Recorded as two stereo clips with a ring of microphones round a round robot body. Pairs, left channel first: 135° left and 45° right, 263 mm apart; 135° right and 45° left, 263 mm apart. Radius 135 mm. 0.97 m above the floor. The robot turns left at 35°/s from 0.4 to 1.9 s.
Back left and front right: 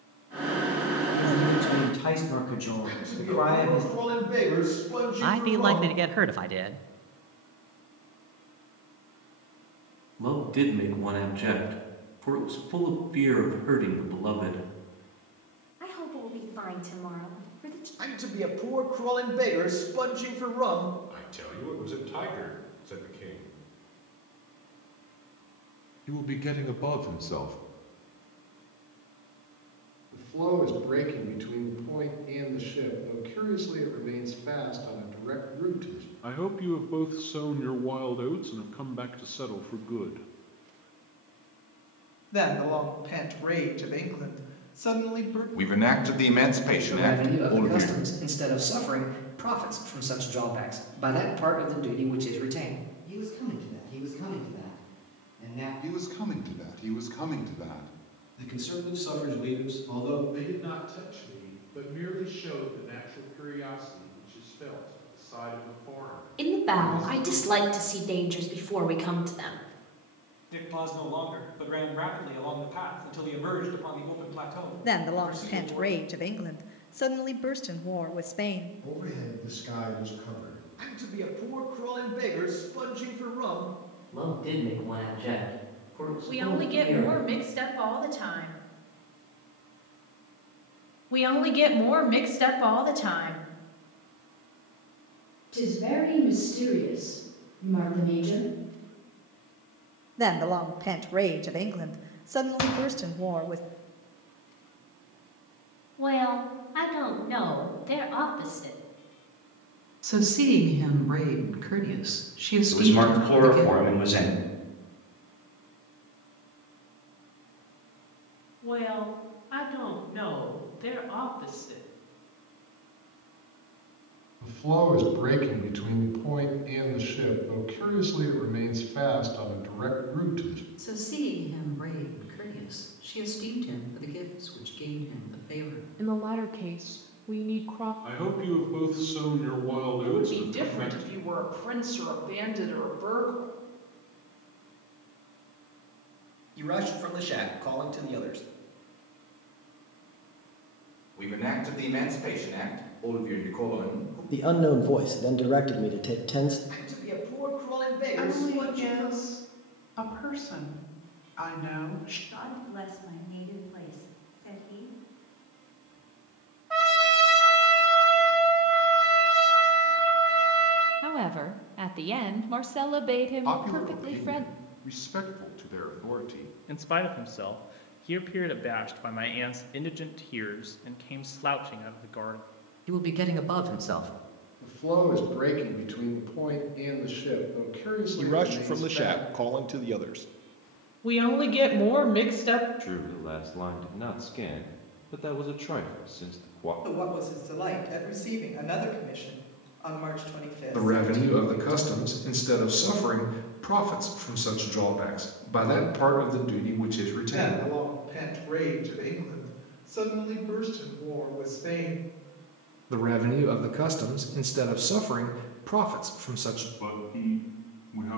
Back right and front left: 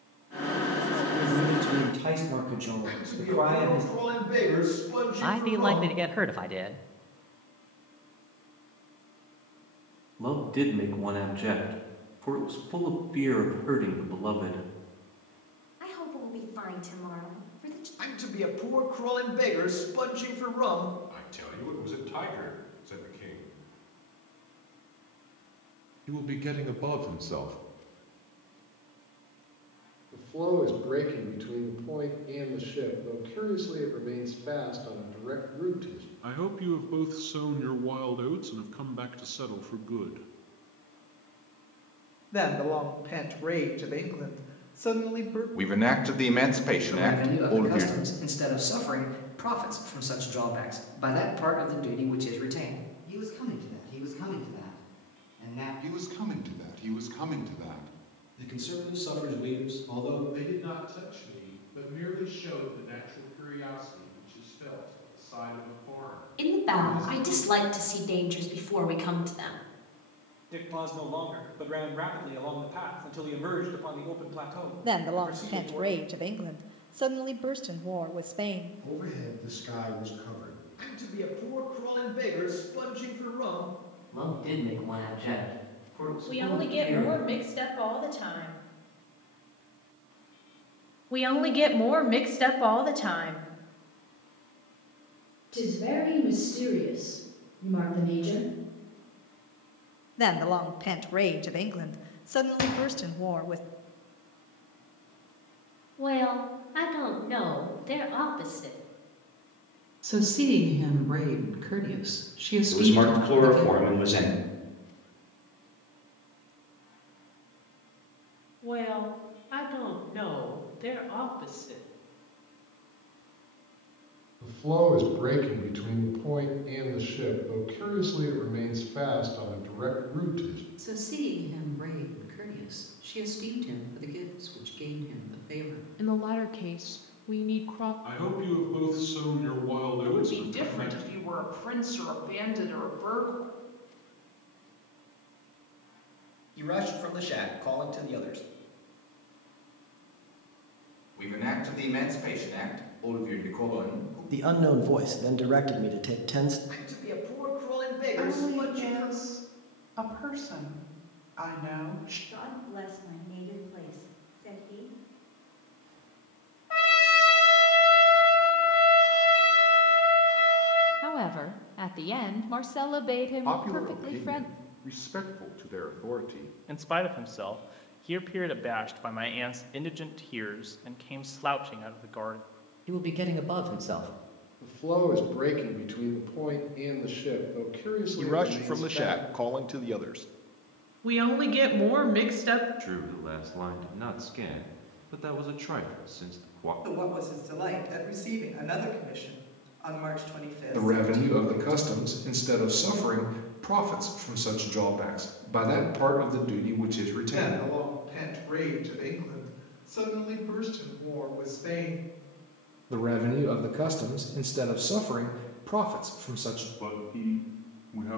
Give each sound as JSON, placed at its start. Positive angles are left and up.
{"t": 1.1, "sound": "a man speaking", "azimuth_deg": 130, "distance_m": 1.1}
{"t": 2.8, "sound": "a man speaking", "azimuth_deg": -130, "distance_m": 4.0}
{"t": 5.2, "sound": "a man speaking", "azimuth_deg": -40, "distance_m": 0.5}
{"t": 10.2, "sound": "a man speaking", "azimuth_deg": -40, "distance_m": 1.8}
{"t": 15.8, "sound": "a woman speaking", "azimuth_deg": -145, "distance_m": 2.5}
{"t": 18.0, "sound": "a man speaking", "azimuth_deg": -120, "distance_m": 1.5}
{"t": 21.1, "sound": "a man speaking", "azimuth_deg": -130, "distance_m": 3.5}
{"t": 26.1, "sound": "a man speaking", "azimuth_deg": 90, "distance_m": 0.9}
{"t": 30.1, "sound": "a man speaking", "azimuth_deg": -35, "distance_m": 2.5}
{"t": 36.2, "sound": "a man speaking", "azimuth_deg": 50, "distance_m": 0.5}
{"t": 42.3, "sound": "a woman speaking", "azimuth_deg": 145, "distance_m": 1.5}
{"t": 45.5, "sound": "a man speaking", "azimuth_deg": 140, "distance_m": 1.1}
{"t": 46.9, "sound": "a man speaking", "azimuth_deg": -110, "distance_m": 2.5}
{"t": 53.1, "sound": "a man speaking", "azimuth_deg": -160, "distance_m": 5.0}
{"t": 55.8, "sound": "a man speaking", "azimuth_deg": 55, "distance_m": 1.4}
{"t": 58.4, "sound": "a man speaking", "azimuth_deg": 155, "distance_m": 3.0}
{"t": 60.3, "sound": "a man speaking", "azimuth_deg": -135, "distance_m": 2.5}
{"t": 66.4, "sound": "a woman speaking", "azimuth_deg": -135, "distance_m": 2.5}
{"t": 70.5, "sound": "a man speaking", "azimuth_deg": 130, "distance_m": 1.7}
{"t": 74.8, "sound": "a woman speaking", "azimuth_deg": 110, "distance_m": 0.6}
{"t": 78.8, "sound": "a man speaking", "azimuth_deg": -165, "distance_m": 5.0}
{"t": 80.8, "sound": "a man speaking", "azimuth_deg": -85, "distance_m": 1.7}
{"t": 84.1, "sound": "a man speaking", "azimuth_deg": -140, "distance_m": 4.0}
{"t": 86.3, "sound": "a woman speaking", "azimuth_deg": -65, "distance_m": 2.0}
{"t": 91.1, "sound": "a woman speaking", "azimuth_deg": 140, "distance_m": 1.2}
{"t": 95.5, "sound": "a woman speaking", "azimuth_deg": 180, "distance_m": 3.0}
{"t": 100.2, "sound": "a woman speaking", "azimuth_deg": -120, "distance_m": 0.7}
{"t": 102.6, "sound": "a gunshot", "azimuth_deg": 165, "distance_m": 0.8}
{"t": 106.0, "sound": "a woman speaking", "azimuth_deg": 165, "distance_m": 2.0}
{"t": 110.0, "sound": "a woman speaking", "azimuth_deg": -25, "distance_m": 1.3}
{"t": 112.7, "sound": "a man speaking", "azimuth_deg": 160, "distance_m": 3.0}
{"t": 118.6, "sound": "a woman speaking", "azimuth_deg": 170, "distance_m": 2.0}
{"t": 124.4, "sound": "a man speaking", "azimuth_deg": -30, "distance_m": 2.5}
{"t": 130.8, "sound": "a woman speaking", "azimuth_deg": 100, "distance_m": 2.0}
{"t": 136.0, "sound": "a woman speaking", "azimuth_deg": -125, "distance_m": 0.5}
{"t": 138.0, "sound": "a man speaking", "azimuth_deg": -130, "distance_m": 3.0}
{"t": 140.0, "sound": "a woman speaking", "azimuth_deg": -110, "distance_m": 2.5}
{"t": 146.6, "sound": "a man speaking", "azimuth_deg": -90, "distance_m": 2.5}
{"t": 151.2, "sound": "a man speaking", "azimuth_deg": -145, "distance_m": 4.0}
{"t": 154.3, "sound": "a man speaking", "azimuth_deg": 65, "distance_m": 0.9}
{"t": 156.7, "sound": "a man speaking", "azimuth_deg": -170, "distance_m": 2.5}
{"t": 158.2, "sound": "a woman speaking", "azimuth_deg": 125, "distance_m": 2.5}
{"t": 162.3, "sound": "a woman speaking", "azimuth_deg": 170, "distance_m": 3.5}
{"t": 166.7, "sound": "a trumpet", "azimuth_deg": -135, "distance_m": 2.5}
{"t": 171.0, "sound": "a woman speaking", "azimuth_deg": -85, "distance_m": 0.5}
{"t": 173.4, "sound": "a man speaking", "azimuth_deg": 145, "distance_m": 1.1}
{"t": 176.7, "sound": "a man speaking", "azimuth_deg": 135, "distance_m": 0.6}
{"t": 182.9, "sound": "a man speaking", "azimuth_deg": -15, "distance_m": 1.0}
{"t": 184.6, "sound": "a man speaking", "azimuth_deg": 165, "distance_m": 1.8}
{"t": 188.2, "sound": "a man speaking", "azimuth_deg": -35, "distance_m": 0.6}
{"t": 191.0, "sound": "a woman speaking", "azimuth_deg": 70, "distance_m": 1.1}
{"t": 192.8, "sound": "a man speaking", "azimuth_deg": 65, "distance_m": 0.8}
{"t": 196.8, "sound": "a woman speaking", "azimuth_deg": 75, "distance_m": 2.5}
{"t": 200.7, "sound": "a man speaking", "azimuth_deg": 95, "distance_m": 1.9}
{"t": 207.3, "sound": "a woman speaking", "azimuth_deg": -145, "distance_m": 4.0}
{"t": 212.9, "sound": "a man speaking", "azimuth_deg": -20, "distance_m": 0.9}
{"t": 216.8, "sound": "a man speaking", "azimuth_deg": 150, "distance_m": 1.6}